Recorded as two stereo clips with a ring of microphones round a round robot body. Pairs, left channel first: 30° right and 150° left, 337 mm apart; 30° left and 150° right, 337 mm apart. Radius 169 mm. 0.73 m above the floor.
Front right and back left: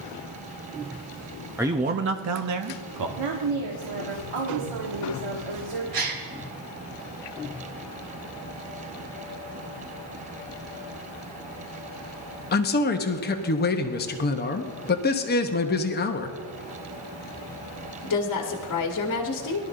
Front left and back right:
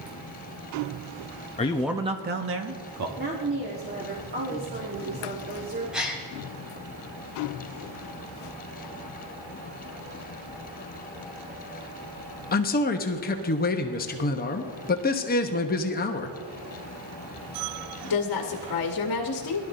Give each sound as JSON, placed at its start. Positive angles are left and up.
{"t": 1.6, "sound": "a man speaking", "azimuth_deg": 75, "distance_m": 0.6}
{"t": 3.2, "sound": "a woman speaking", "azimuth_deg": 150, "distance_m": 1.4}
{"t": 5.9, "sound": "a gasp", "azimuth_deg": 120, "distance_m": 1.9}
{"t": 12.5, "sound": "a man speaking", "azimuth_deg": -5, "distance_m": 0.9}
{"t": 18.0, "sound": "a woman speaking", "azimuth_deg": 10, "distance_m": 1.3}